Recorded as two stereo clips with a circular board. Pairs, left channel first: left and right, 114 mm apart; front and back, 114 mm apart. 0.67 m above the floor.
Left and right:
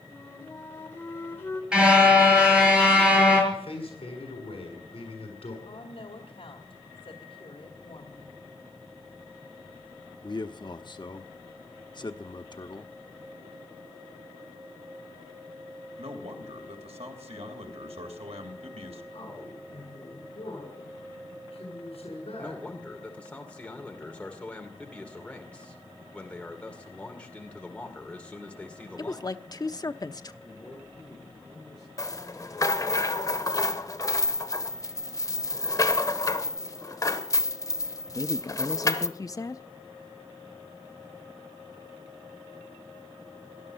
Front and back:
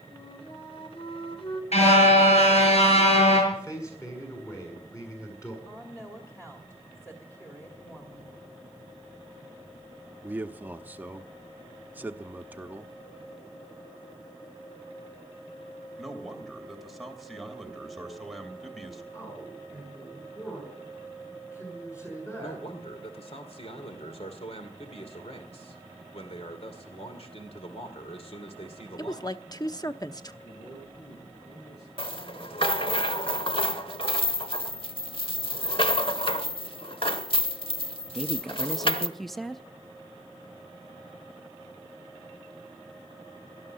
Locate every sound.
0.1 s a flute: 20° left, 2.5 m
1.7 s a car horn: 10° right, 7 m
3.5 s a man speaking: 60° left, 7 m
5.7 s a woman speaking: 65° left, 2.5 m
10.2 s a man speaking: 110° left, 0.9 m
16.0 s a man speaking: 90° right, 2.5 m
19.1 s a man speaking: 65° left, 6.5 m
22.4 s a man speaking: 10° left, 2.5 m
29.0 s a woman speaking: 45° left, 0.9 m
30.4 s a man speaking: 15° left, 9 m
32.0 s a rattle: 35° left, 1.1 m
38.1 s a woman speaking: 85° left, 0.6 m